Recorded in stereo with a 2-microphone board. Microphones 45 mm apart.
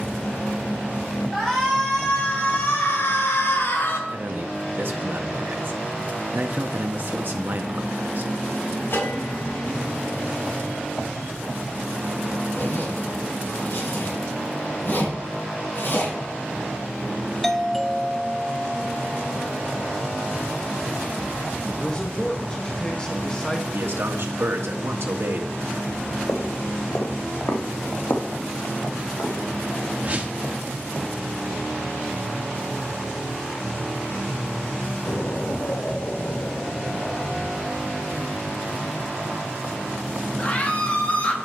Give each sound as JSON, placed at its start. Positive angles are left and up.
{"t": 1.3, "sound": "a shout", "side_deg": 10, "distance_m": 2.0}
{"t": 4.1, "sound": "a man speaking", "side_deg": -45, "distance_m": 0.6}
{"t": 8.9, "sound": "a bell", "side_deg": 65, "distance_m": 1.9}
{"t": 12.6, "sound": "a zipper", "side_deg": 60, "distance_m": 4.0}
{"t": 17.4, "sound": "a doorbell", "side_deg": 10, "distance_m": 0.8}
{"t": 21.8, "sound": "a man speaking", "side_deg": 20, "distance_m": 1.0}
{"t": 23.7, "sound": "a man speaking", "side_deg": -65, "distance_m": 1.2}
{"t": 25.9, "sound": "footsteps", "side_deg": 65, "distance_m": 2.5}
{"t": 30.0, "sound": "a whoosh", "side_deg": -30, "distance_m": 0.9}
{"t": 35.0, "sound": "an explosion", "side_deg": 60, "distance_m": 0.9}
{"t": 40.4, "sound": "a scream", "side_deg": 35, "distance_m": 1.5}